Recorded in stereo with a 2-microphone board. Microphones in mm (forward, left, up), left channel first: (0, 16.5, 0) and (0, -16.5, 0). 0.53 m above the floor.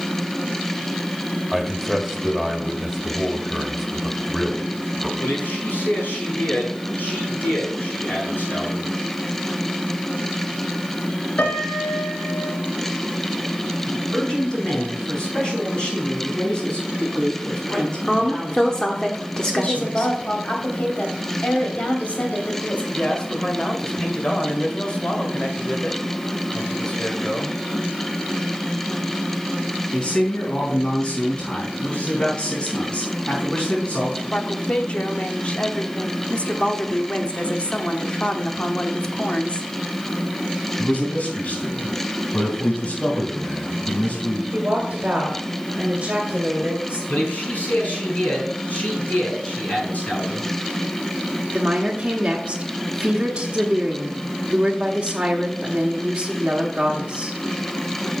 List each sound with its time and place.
1.5 s a man speaking: 5° right (ahead or behind), 1.7 m
5.2 s a man speaking: 70° left (ahead or behind), 4.5 m
11.4 s a piano: 65° left (ahead or behind), 2.5 m
13.8 s a man speaking: 25° left (ahead or behind), 5 m
18.1 s a woman speaking: 20° left (ahead or behind), 1.0 m
19.5 s a woman speaking: 45° left (ahead or behind), 2.5 m
22.9 s a man speaking: 35° left (ahead or behind), 1.9 m
29.9 s a man speaking: 35° left (ahead or behind), 3.5 m
34.3 s a woman speaking: 40° left (ahead or behind), 0.9 m
36.3 s a woman speaking: 45° left (ahead or behind), 1.0 m
40.8 s a man speaking: 50° left (ahead or behind), 3 m
44.5 s a woman speaking: 45° right (ahead or behind), 1.8 m
47.1 s a man speaking: 50° left (ahead or behind), 4.5 m
51.5 s a woman speaking: 30° right (ahead or behind), 1.2 m